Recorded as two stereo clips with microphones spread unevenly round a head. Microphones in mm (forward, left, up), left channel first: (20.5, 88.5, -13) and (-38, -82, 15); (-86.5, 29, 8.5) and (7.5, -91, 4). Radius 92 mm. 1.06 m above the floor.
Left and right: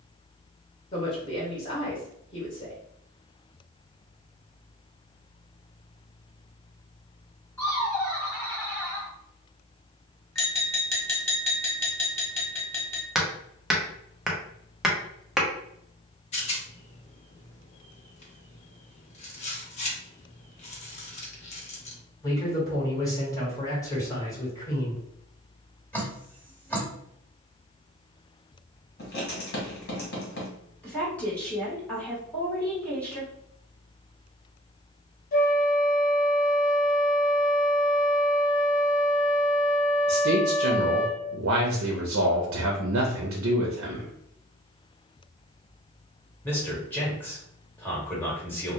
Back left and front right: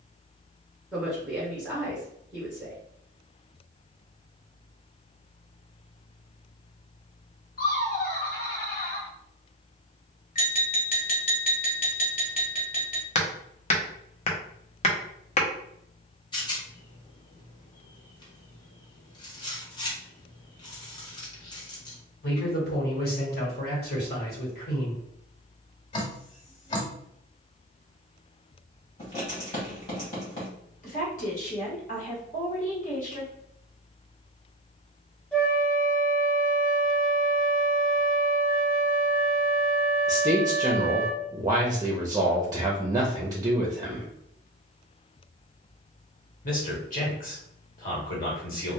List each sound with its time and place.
0.9 s a woman speaking: 25° left, 0.8 m
7.6 s laughter: 145° left, 1.4 m
10.3 s tapping: 150° left, 1.5 m
13.2 s hammering: 155° left, 0.6 m
16.3 s a rattle: 105° left, 0.6 m
22.2 s a man speaking: 140° left, 1.2 m
25.9 s dripping: 155° left, 1.1 m
29.0 s writing: 75° left, 1.3 m
30.8 s a woman speaking: 145° left, 1.1 m
35.3 s a flute: 45° left, 0.8 m
40.1 s a man speaking: 115° right, 0.5 m
46.4 s a man speaking: 145° left, 1.3 m